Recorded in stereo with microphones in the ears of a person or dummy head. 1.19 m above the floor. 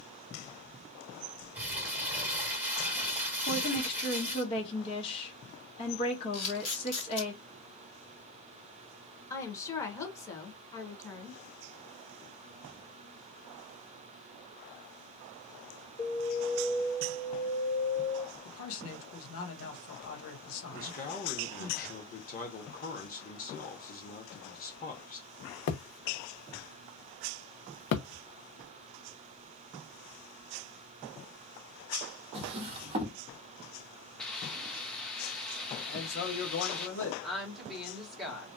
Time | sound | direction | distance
1.6 | crumpling | 15° right (ahead or behind) | 2.0 m
3.5 | a woman speaking | 25° left (ahead or behind) | 1.4 m
6.3 | a camera shutter | 30° left (ahead or behind) | 1.9 m
9.3 | a woman speaking | 15° left (ahead or behind) | 1.1 m
16.0 | an alarm | 25° left (ahead or behind) | 2 m
18.4 | a man speaking | 70° left (ahead or behind) | 1.3 m
20.7 | a man speaking | 35° left (ahead or behind) | 0.8 m
25.7 | hammering | 50° left (ahead or behind) | 0.6 m
32.3 | a drawer | 35° right (ahead or behind) | 0.8 m
34.2 | a hiss | centre (ahead or behind) | 0.8 m
35.9 | a man speaking | 60° left (ahead or behind) | 1.0 m
37.2 | a woman speaking | 5° right (ahead or behind) | 1.2 m